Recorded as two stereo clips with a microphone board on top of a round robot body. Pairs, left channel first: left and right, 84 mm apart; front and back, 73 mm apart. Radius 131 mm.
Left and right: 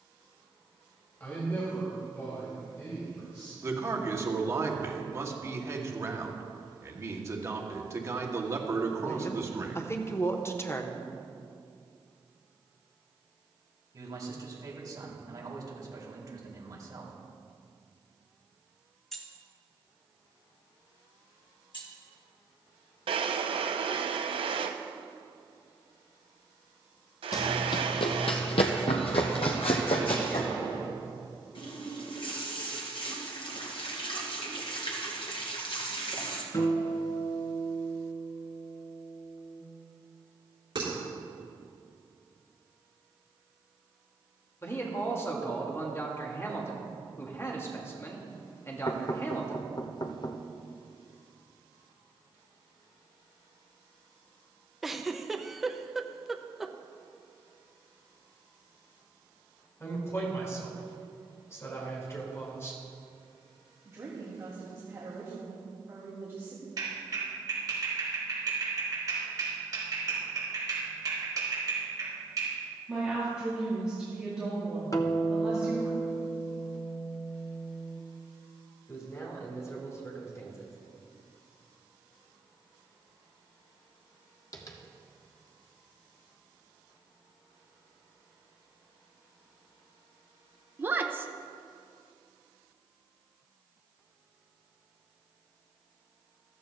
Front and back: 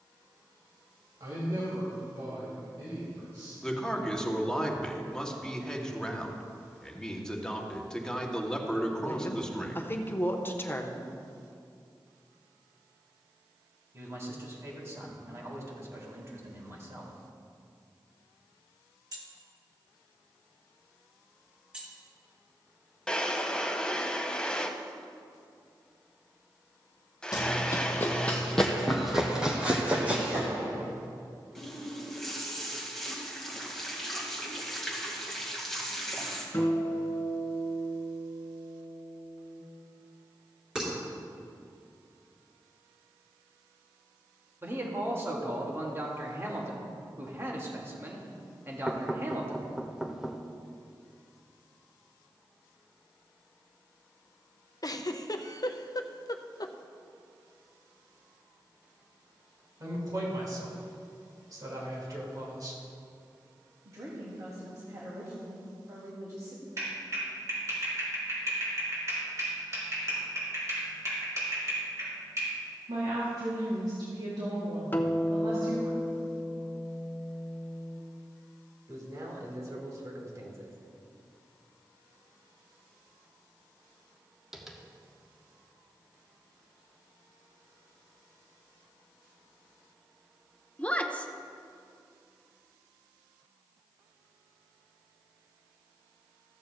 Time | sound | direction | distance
1.2 | a man speaking | 155° left | 2.5 m
3.6 | a man speaking | 75° right | 1.6 m
9.0 | a woman speaking | 45° left | 1.1 m
13.9 | a man speaking | 130° right | 3 m
19.1 | keys jangling | 175° left | 1.8 m
21.7 | keys jangling | 105° left | 2.5 m
23.1 | a drawer | 80° right | 0.7 m
27.3 | running footsteps | 45° left | 1.0 m
31.6 | a running tap | 85° left | 1.9 m
36.5 | a guitar | 55° left | 3 m
40.8 | dishes clattering | 100° right | 4.5 m
44.6 | a man speaking | 140° left | 1.7 m
48.9 | knocking | 95° left | 0.8 m
54.8 | a giggle | straight ahead | 0.7 m
59.8 | a man speaking | 150° left | 3.5 m
63.9 | a woman speaking | 145° right | 2 m
66.8 | a clap | 135° right | 4 m
72.9 | a woman speaking | 170° right | 3 m
74.9 | a guitar | 55° left | 1.1 m
78.9 | a man speaking | 145° left | 3 m
84.5 | tapping | 100° left | 1.8 m
90.8 | a woman speaking | 55° right | 1.0 m